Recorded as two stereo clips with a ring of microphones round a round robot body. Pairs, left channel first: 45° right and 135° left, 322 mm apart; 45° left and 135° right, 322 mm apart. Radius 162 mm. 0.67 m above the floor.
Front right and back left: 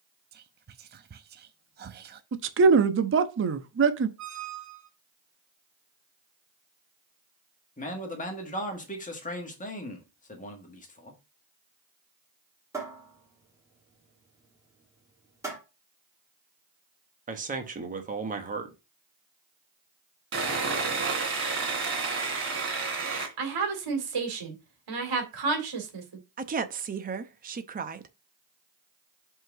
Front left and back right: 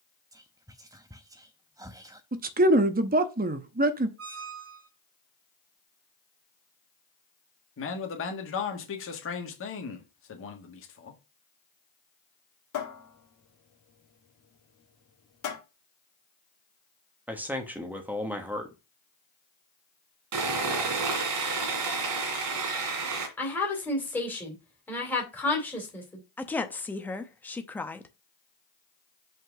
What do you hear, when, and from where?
0.3 s whispering: 155° left, 0.5 m
2.3 s a man speaking: 170° left, 0.7 m
4.2 s a squeak: 175° left, 3 m
7.8 s a man speaking: 10° left, 1.5 m
12.7 s a cupboard door: 55° left, 2 m
17.3 s a man speaking: 150° left, 1.0 m
20.3 s sawing: 170° right, 2.5 m
23.4 s a woman speaking: 130° left, 2 m
26.4 s a woman speaking: 125° left, 0.6 m